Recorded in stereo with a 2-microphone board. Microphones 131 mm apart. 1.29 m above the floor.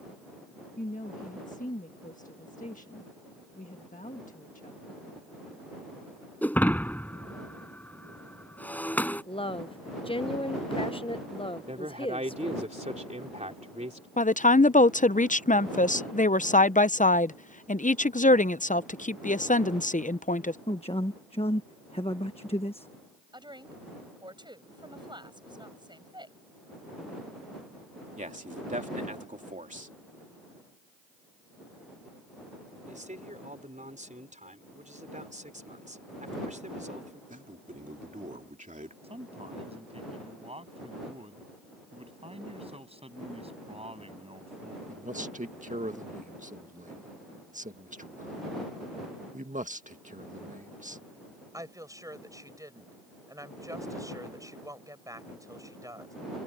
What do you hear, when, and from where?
0.8 s a woman speaking: 90° left
6.4 s breaking glass: 15° left (ahead or behind)
9.3 s a woman speaking: 45° left (ahead or behind)
11.7 s a man speaking: 60° right (ahead or behind)
14.2 s a woman speaking: 80° left
20.7 s a man speaking: 50° left (ahead or behind)
23.3 s a woman speaking: 35° right (ahead or behind)
28.2 s a man speaking: 75° right (ahead or behind)
32.9 s a man speaking: 75° right (ahead or behind)
37.3 s a man speaking: 75° right (ahead or behind)
39.0 s a man speaking: 50° right (ahead or behind)
44.9 s a man speaking: 75° right (ahead or behind)
51.5 s a woman speaking: 25° right (ahead or behind)